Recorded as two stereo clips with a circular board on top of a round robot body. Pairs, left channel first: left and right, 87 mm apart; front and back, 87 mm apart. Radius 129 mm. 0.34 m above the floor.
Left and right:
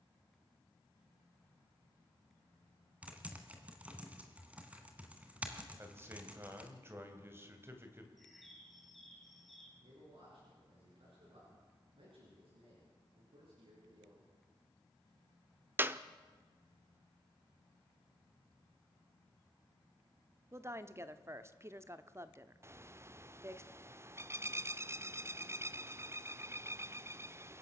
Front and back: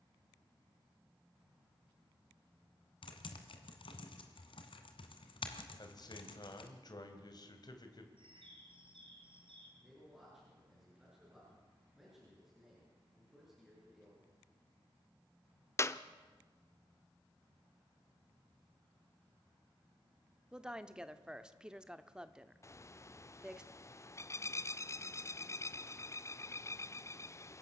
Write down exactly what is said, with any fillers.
At the same time, drawing his certificate. Mabel watched him as he pressed a button, mentioned his name, and put his ear to the opening. We'll dine together first. Peter's got a club dinner. They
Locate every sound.
3.0 s typing on a keyboard: 15° right, 1.9 m
5.8 s a man speaking: 30° right, 3 m
8.2 s a bird: straight behind, 3 m
9.8 s a man speaking: 95° right, 8 m
15.8 s a clap: 40° right, 1.0 m
20.5 s a woman speaking: 105° right, 1.1 m
22.6 s a bird: 40° right, 0.7 m